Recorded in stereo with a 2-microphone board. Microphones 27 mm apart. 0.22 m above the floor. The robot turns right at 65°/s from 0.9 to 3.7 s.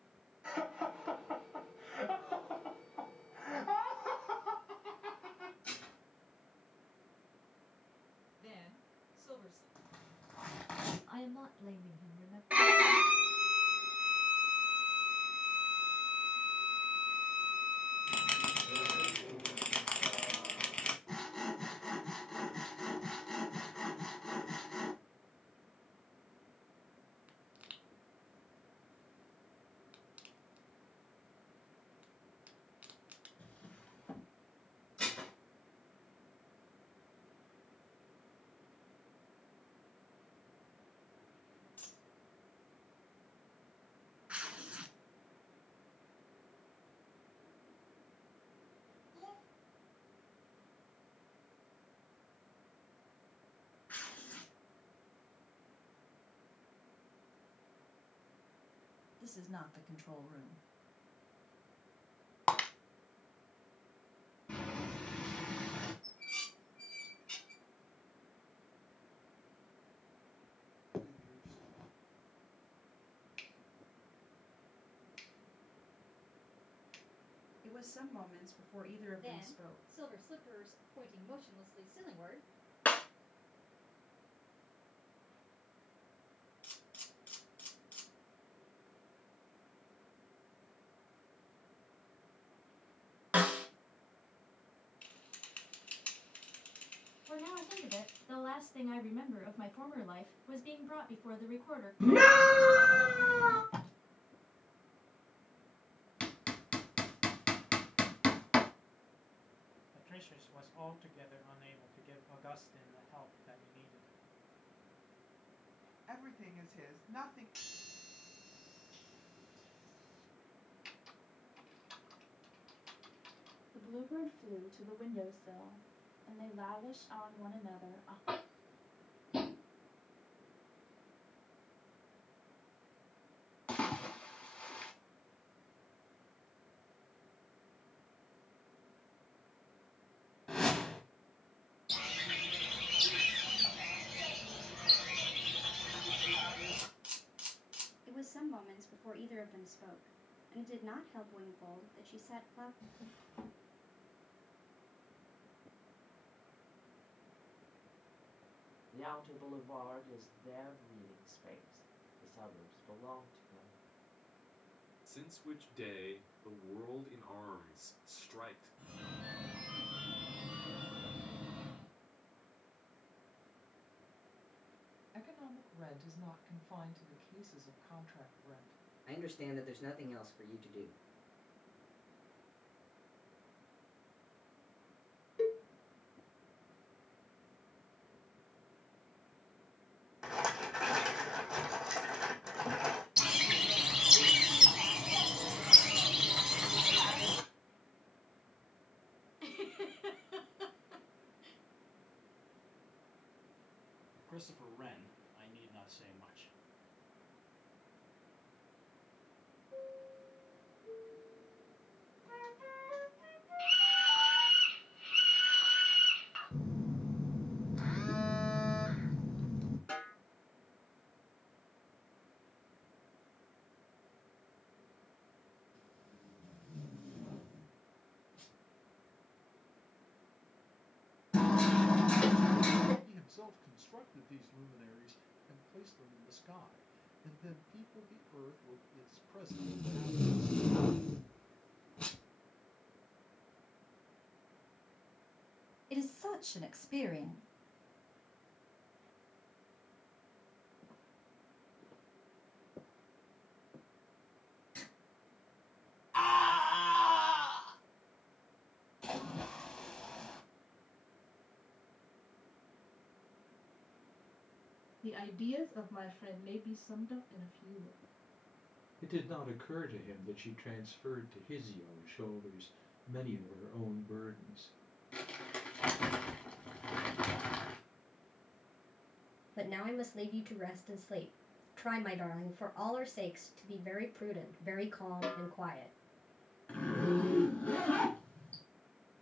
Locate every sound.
0.4 s laughter: 35° right (ahead or behind), 2 m; by 5.5 s 35° left (ahead or behind), 2 m
5.6 s dishes clattering: 50° left (ahead or behind), 2.5 m
8.4 s a woman speaking: 20° right (ahead or behind), 1.7 m
9.8 s a zipper: 45° left (ahead or behind), 2.5 m
11.1 s a woman speaking: 10° right (ahead or behind), 1.7 m
12.5 s a violin: 60° right (ahead or behind), 0.9 m
18.1 s a bell: 40° left (ahead or behind), 0.6 m
21.1 s sawing: 15° left (ahead or behind), 0.7 m
27.3 s a pop: 65° right (ahead or behind), 0.5 m
33.4 s a drawer: 60° left (ahead or behind), 1.0 m
35.0 s dishes clattering: 35° left (ahead or behind), 2 m
41.8 s a dropped coin: 75° left (ahead or behind), 1.9 m
44.3 s tearing paper: 45° right (ahead or behind), 0.6 m
49.1 s a child speaking: 5° left (ahead or behind), 1.0 m
53.9 s tearing paper: 70° left (ahead or behind), 0.9 m
59.2 s a woman speaking: 5° right (ahead or behind), 1.0 m
62.5 s breaking glass: 50° left (ahead or behind), 0.5 m
64.5 s boiling: 45° left (ahead or behind), 3 m
66.0 s dishes clattering: 30° left (ahead or behind), 1.4 m
70.9 s a finger snap: 5° left (ahead or behind), 0.8 m
77.6 s a woman speaking: centre (ahead or behind), 1.6 m
79.2 s a woman speaking: 45° right (ahead or behind), 1.2 m
82.8 s breaking glass: 70° left (ahead or behind), 0.9 m
86.6 s a camera shutter: 70° left (ahead or behind), 2.0 m
93.3 s a snare drum: 70° right (ahead or behind), 1.3 m
95.0 s typing on a keyboard: 55° left (ahead or behind), 0.8 m
97.3 s a woman speaking: 55° left (ahead or behind), 1.6 m
102.0 s a scream: 25° right (ahead or behind), 1.7 m
103.7 s tape being pulled: 20° left (ahead or behind), 1.7 m
106.2 s hammering: 40° left (ahead or behind), 0.7 m
109.9 s a man speaking: 25° left (ahead or behind), 1.2 m
116.1 s a woman speaking: 40° right (ahead or behind), 1.1 m
117.5 s a chime: 5° right (ahead or behind), 1.7 m
120.8 s typing on a keyboard: 20° right (ahead or behind), 1.4 m
123.7 s a woman speaking: 15° left (ahead or behind), 1.6 m
128.3 s tapping: 15° right (ahead or behind), 1.0 m
133.7 s a splash: 50° left (ahead or behind), 1.0 m
140.5 s a whoosh: 20° left (ahead or behind), 1.0 m
141.9 s a bird: centre (ahead or behind), 1.8 m
146.7 s a camera shutter: 40° right (ahead or behind), 1.7 m
148.1 s a woman speaking: 5° right (ahead or behind), 1.5 m
152.8 s a drawer: 65° left (ahead or behind), 2.0 m
158.9 s a woman speaking: 25° left (ahead or behind), 1.8 m
165.1 s a man speaking: 5° right (ahead or behind), 1.5 m
168.8 s a phone ringing: 50° right (ahead or behind), 1.1 m
175.1 s a woman speaking: 10° right (ahead or behind), 1.5 m
179.1 s a man speaking: 15° left (ahead or behind), 2.5 m
185.4 s a cowbell: 5° left (ahead or behind), 0.9 m
190.2 s a rattle: 25° right (ahead or behind), 1.5 m
193.2 s a bird: 20° right (ahead or behind), 0.6 m
199.4 s a giggle: 10° left (ahead or behind), 1.3 m
204.2 s a man speaking: 35° right (ahead or behind), 1.1 m
209.7 s a chime: 25° right (ahead or behind), 1.3 m
212.3 s a flute: 45° right (ahead or behind), 1.6 m
213.6 s a scream: 5° left (ahead or behind), 2 m
216.5 s a phone buzzing: 30° left (ahead or behind), 0.8 m
219.9 s a snare drum: 45° left (ahead or behind), 2.5 m
225.7 s tape being pulled: 50° left (ahead or behind), 2.5 m
231.3 s hammering: 40° left (ahead or behind), 1.3 m
233.1 s a man speaking: 20° right (ahead or behind), 1.0 m
239.5 s tape being pulled: 40° left (ahead or behind), 0.5 m
245.9 s a woman speaking: 20° left (ahead or behind), 1.0 m
250.8 s footsteps: 30° left (ahead or behind), 1.8 m; by 253.9 s 80° right, 0.8 m
254.8 s writing: 55° left (ahead or behind), 2 m
256.1 s a scream: 55° left (ahead or behind), 1.6 m
259.0 s a splash: 25° left (ahead or behind), 0.7 m
265.0 s a woman speaking: 55° left (ahead or behind), 2.5 m
269.0 s a man speaking: 40° left (ahead or behind), 2 m
275.1 s crumpling: 50° left (ahead or behind), 1.1 m
279.6 s a woman speaking: 5° left (ahead or behind), 1.2 m
285.2 s a snare drum: 35° left (ahead or behind), 2 m
286.7 s a zipper: 65° left (ahead or behind), 1.6 m